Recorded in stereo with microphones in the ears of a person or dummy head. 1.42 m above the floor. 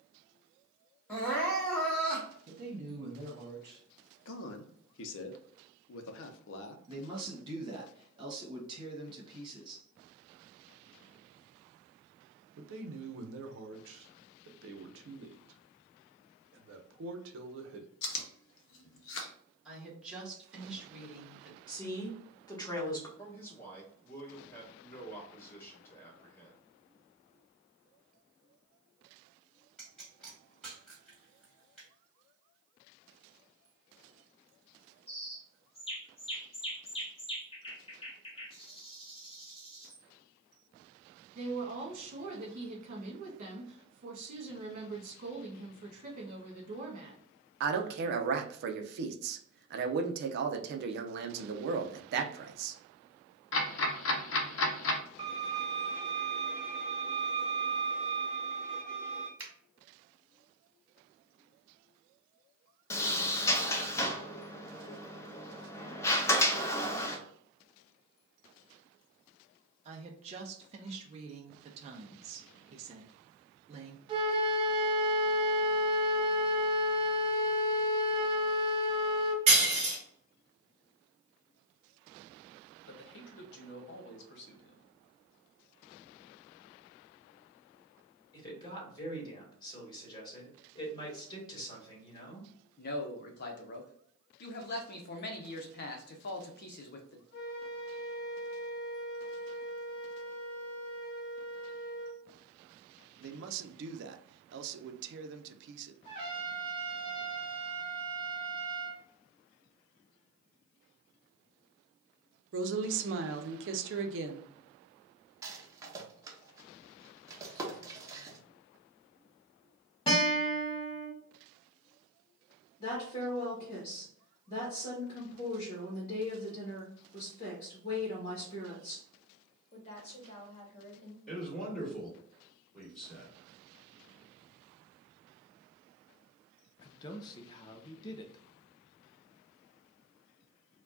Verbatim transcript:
But they knew in their hearts. Gone, he said, with a half laugh. They mustn't do that, else it would tear them to pieces. But they knew in their hearts that they were too late, and that poor Tilda had... I had just finished reading the... See? The trail is... From his wife, William had no opposition to apprehend. They were all sure that he had come in with them, for Susan remembered scolding him for tripping over the doormat. I don't care a rap for your feasts, and I wouldn't take all the tender young lambs in the world at that price. I had just finished reading The Times, he said, laying... But the hatred of Juno always pursued him. If it got very damp, Sylvie suggested, it might stick to something, you know? No, replied the rope. You have left me for many years past to fall to pieces with the... They mustn't do that, else it would tear them to pieces. Rosalie smiled and kissed her again. That farewell kiss, that sudden composure when the day of the dinner was fixed, weighed on my spirits. Would that Sir Galahad heard him? It was wonderful, we've said. I don't see how he did it.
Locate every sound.
1.1 s crying: 5° left (ahead or behind), 1.3 m
2.5 s a man speaking: 50° right (ahead or behind), 1.3 m
4.2 s a man speaking: 75° left (ahead or behind), 0.6 m
6.9 s a man speaking: 30° right (ahead or behind), 1.4 m
12.6 s a man speaking: 70° right (ahead or behind), 0.8 m
18.0 s chewing: 65° left (ahead or behind), 0.8 m
19.6 s a woman speaking: 5° right (ahead or behind), 1.5 m
21.7 s a woman speaking: 20° left (ahead or behind), 1.2 m
23.2 s a man speaking: 15° left (ahead or behind), 1.8 m
29.8 s a pop: 5° left (ahead or behind), 2 m
35.1 s a bird: 20° left (ahead or behind), 0.9 m
41.4 s a woman speaking: 45° right (ahead or behind), 1.4 m
47.6 s a man speaking: 60° right (ahead or behind), 0.6 m
53.5 s ticking: 80° left, 0.7 m
55.2 s a violin: 25° right (ahead or behind), 1.3 m
59.4 s a finger snap: 15° right (ahead or behind), 2.0 m
62.9 s a sliding door: 20° left (ahead or behind), 0.7 m
69.8 s a woman speaking: 35° right (ahead or behind), 0.5 m
74.1 s a flute: 30° right (ahead or behind), 0.8 m
79.5 s breaking glass: 35° right (ahead or behind), 1.3 m
82.9 s a man speaking: 70° left (ahead or behind), 1.0 m
88.3 s a man speaking: 25° left (ahead or behind), 1.9 m
92.8 s a man speaking: 50° left (ahead or behind), 0.8 m
97.3 s a flute: 60° left (ahead or behind), 1.0 m
103.2 s a man speaking: 70° right (ahead or behind), 0.6 m
106.0 s a trumpet: 25° right (ahead or behind), 0.9 m
112.5 s a woman speaking: 65° right (ahead or behind), 0.7 m
115.4 s a rattle: 20° right (ahead or behind), 0.8 m
120.1 s a guitar: 20° left (ahead or behind), 1.8 m
122.8 s a woman speaking: 35° left (ahead or behind), 1.3 m
129.7 s a woman speaking: 35° left (ahead or behind), 1.4 m
131.3 s a man speaking: centre (ahead or behind), 1.9 m
136.8 s a man speaking: 25° left (ahead or behind), 0.5 m